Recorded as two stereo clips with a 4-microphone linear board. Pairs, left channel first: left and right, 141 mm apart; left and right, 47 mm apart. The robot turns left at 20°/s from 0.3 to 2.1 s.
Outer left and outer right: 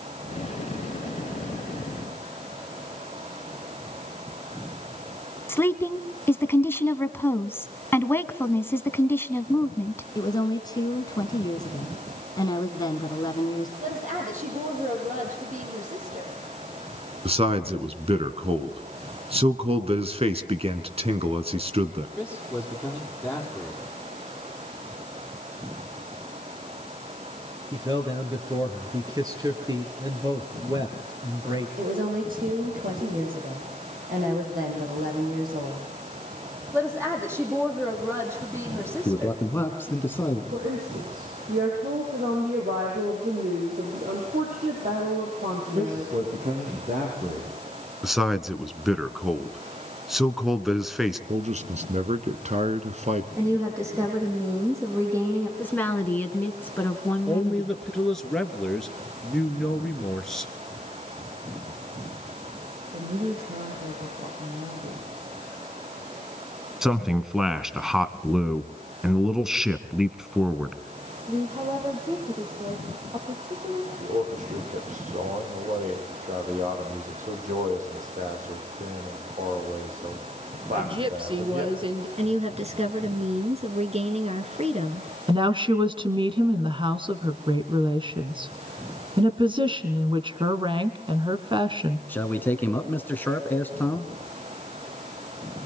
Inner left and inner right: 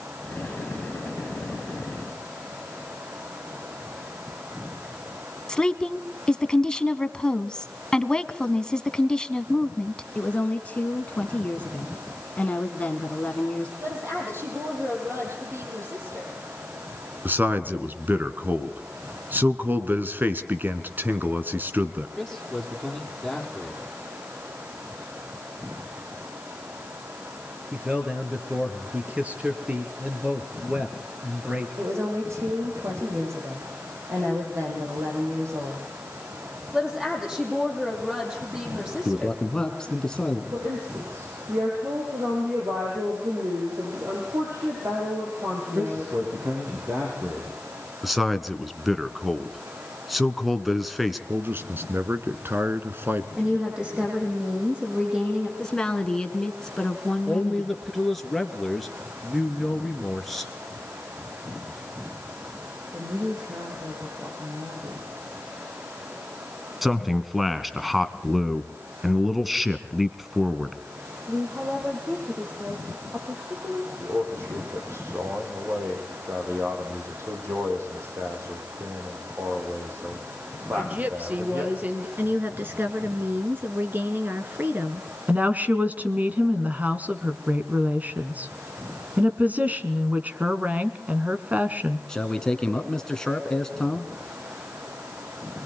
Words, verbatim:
Sleeping is the condition of repose, and wakefulness is the condition of movement. It was only two and twenty years ago, and I was then but eleven years old. But as act she bore her a grudge for being your sister. Besides, it was bitter cold. So cold that his face began to tingle as he stood there. Chris was becoming exasperated. He fell down before her. He kissed her feet, and both wept and grateful. It was only two and twenty years ago, and I was then but eleven years old. Let us add that she bore her a grudge for being her sister. He would often lapse into silence. For instance, we are told that on the arrival of the news of the unfortunate battle of Fontenoy. Chris was becoming exasperated. Besides, it was bitter cold. So cold that his face... Soldiers must never get tired of fighting. And you have discovered a means of regaining it. This malady admits but of one remedy. Only the pitiless revelers knew no remorse. Something flashed a hot blue, and the little ship leaped forward. We, however, did to this a particular... The orchestra kept sawing away to try the autumn music, so joyous and sad, so thin and far away, so... The gypsy was in... And you have discovered a means of regaining our freedom. And now she was to meet him in the house of her great relations, in a position in which her rank and her fashion... Shall we take him up, Mister Sharp? Asked Tom.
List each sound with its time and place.
5.5 s a woman speaking: 15° left (ahead or behind), 1.2 m
10.2 s a woman speaking: 30° left (ahead or behind), 1.8 m
13.8 s a woman speaking: 60° right (ahead or behind), 6.5 m
17.2 s a man speaking: 40° right (ahead or behind), 1.7 m
22.2 s a man speaking: 5° right (ahead or behind), 5 m
27.7 s a man speaking: 25° right (ahead or behind), 2.5 m
31.8 s a woman speaking: 70° right (ahead or behind), 9.5 m
36.7 s a woman speaking: 15° right (ahead or behind), 7 m
39.0 s a man speaking: 10° left (ahead or behind), 4 m
40.5 s a woman speaking: 70° right (ahead or behind), 7 m
45.8 s a man speaking: 60° right (ahead or behind), 7 m
48.0 s a man speaking: centre (ahead or behind), 1.4 m
51.3 s a man speaking: 50° right (ahead or behind), 1.6 m
53.4 s a woman speaking: 20° right (ahead or behind), 7.5 m
55.6 s a woman speaking: 10° left (ahead or behind), 2 m
57.3 s a man speaking: 5° left (ahead or behind), 2.5 m
62.9 s a woman speaking: 75° right (ahead or behind), 7 m
66.8 s a man speaking: 5° right (ahead or behind), 1.2 m
71.3 s a woman speaking: 35° right (ahead or behind), 4.5 m
74.0 s a man speaking: 60° right (ahead or behind), 6 m
80.8 s a woman speaking: 35° right (ahead or behind), 3 m
82.2 s a woman speaking: 45° right (ahead or behind), 2.5 m
85.3 s a woman speaking: 35° right (ahead or behind), 1.7 m
92.1 s a man speaking: 15° left (ahead or behind), 1.7 m